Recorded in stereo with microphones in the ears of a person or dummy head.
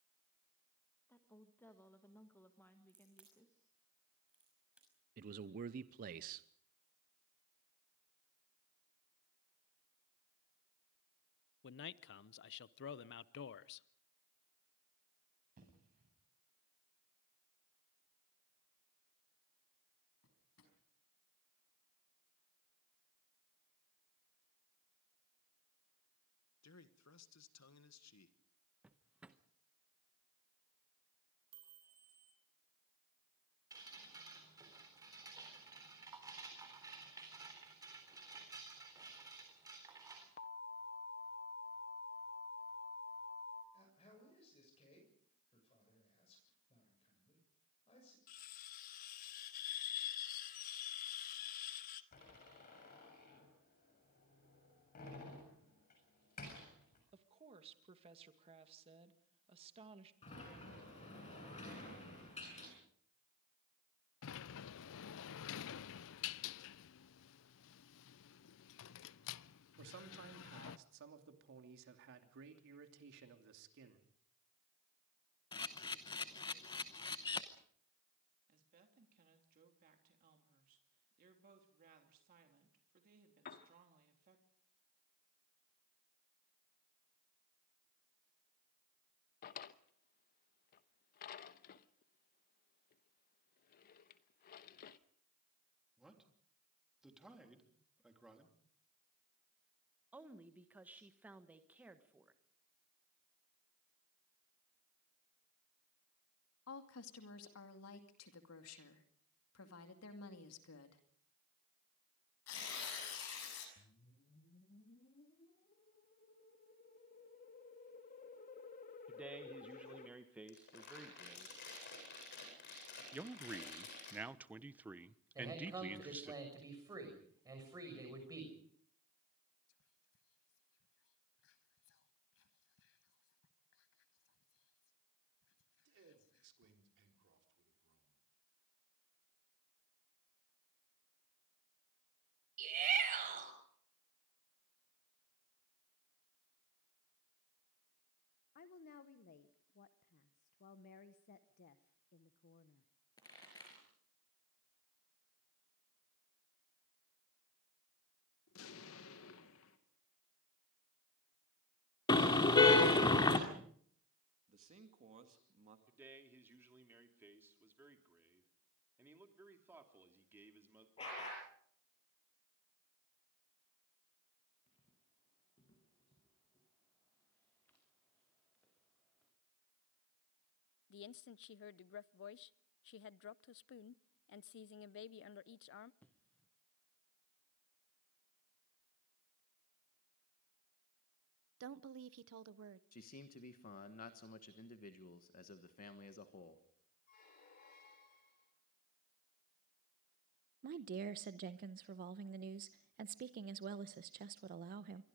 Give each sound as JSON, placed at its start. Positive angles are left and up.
{"t": 1.1, "sound": "a woman speaking", "side_deg": 10, "distance_m": 1.6}
{"t": 2.9, "sound": "a crack", "side_deg": -5, "distance_m": 5.5}
{"t": 5.2, "sound": "a man speaking", "side_deg": -50, "distance_m": 0.9}
{"t": 11.6, "sound": "a man speaking", "side_deg": 60, "distance_m": 0.7}
{"t": 15.6, "sound": "an explosion", "side_deg": -50, "distance_m": 8.5}
{"t": 20.2, "sound": "a drawer", "side_deg": 75, "distance_m": 5.0}
{"t": 26.6, "sound": "a man speaking", "side_deg": 80, "distance_m": 1.6}
{"t": 28.8, "sound": "a drawer", "side_deg": -10, "distance_m": 0.8}
{"t": 31.5, "sound": "a chime", "side_deg": -80, "distance_m": 5.0}
{"t": 33.7, "sound": "dripping", "side_deg": -20, "distance_m": 4.0}
{"t": 40.4, "sound": "an alarm", "side_deg": 40, "distance_m": 1.3}
{"t": 43.7, "sound": "a man speaking", "side_deg": 30, "distance_m": 7.0}
{"t": 48.3, "sound": "cutlery clinking", "side_deg": 45, "distance_m": 1.4}
{"t": 52.1, "sound": "a door slam", "side_deg": 45, "distance_m": 7.0}
{"t": 57.1, "sound": "a woman speaking", "side_deg": -35, "distance_m": 2.0}
{"t": 60.2, "sound": "a sliding door", "side_deg": 35, "distance_m": 7.5}
{"t": 64.2, "sound": "a sliding door", "side_deg": 75, "distance_m": 0.6}
{"t": 69.8, "sound": "a man speaking", "side_deg": -65, "distance_m": 2.5}
{"t": 75.5, "sound": "a camera shutter", "side_deg": 20, "distance_m": 1.1}
{"t": 78.5, "sound": "a woman speaking", "side_deg": -50, "distance_m": 3.5}
{"t": 83.5, "sound": "a piano", "side_deg": 30, "distance_m": 1.2}
{"t": 89.4, "sound": "a drawer", "side_deg": 45, "distance_m": 0.9}
{"t": 96.0, "sound": "a man speaking", "side_deg": -5, "distance_m": 3.5}
{"t": 100.1, "sound": "a woman speaking", "side_deg": -10, "distance_m": 1.6}
{"t": 106.7, "sound": "a woman speaking", "side_deg": 75, "distance_m": 2.5}
{"t": 112.5, "sound": "tearing paper", "side_deg": 75, "distance_m": 6.0}
{"t": 113.8, "sound": "a whoosh", "side_deg": 45, "distance_m": 1.7}
{"t": 119.1, "sound": "a man speaking", "side_deg": -10, "distance_m": 1.3}
{"t": 120.5, "sound": "crumpling", "side_deg": 55, "distance_m": 8.0}
{"t": 123.1, "sound": "a man speaking", "side_deg": -10, "distance_m": 1.0}
{"t": 125.3, "sound": "a man speaking", "side_deg": -25, "distance_m": 6.0}
{"t": 129.7, "sound": "whispering", "side_deg": 60, "distance_m": 1.2}
{"t": 135.8, "sound": "a man speaking", "side_deg": -70, "distance_m": 4.0}
{"t": 142.6, "sound": "a shout", "side_deg": -50, "distance_m": 7.0}
{"t": 148.6, "sound": "a woman speaking", "side_deg": 45, "distance_m": 0.8}
{"t": 153.2, "sound": "a pop", "side_deg": 15, "distance_m": 6.0}
{"t": 158.5, "sound": "an explosion", "side_deg": 75, "distance_m": 1.9}
{"t": 162.1, "sound": "a car horn", "side_deg": 20, "distance_m": 2.0}
{"t": 164.5, "sound": "a man speaking", "side_deg": -35, "distance_m": 2.0}
{"t": 165.9, "sound": "a man speaking", "side_deg": -15, "distance_m": 3.0}
{"t": 171.0, "sound": "a dog barking", "side_deg": 30, "distance_m": 8.0}
{"t": 174.7, "sound": "footsteps", "side_deg": 30, "distance_m": 5.0}
{"t": 180.9, "sound": "a woman speaking", "side_deg": 60, "distance_m": 0.5}
{"t": 186.0, "sound": "an explosion", "side_deg": 10, "distance_m": 1.3}
{"t": 191.6, "sound": "a woman speaking", "side_deg": -85, "distance_m": 0.9}
{"t": 192.9, "sound": "a man speaking", "side_deg": 40, "distance_m": 1.4}
{"t": 197.1, "sound": "a squeak", "side_deg": 45, "distance_m": 4.0}
{"t": 200.6, "sound": "a woman speaking", "side_deg": -50, "distance_m": 0.8}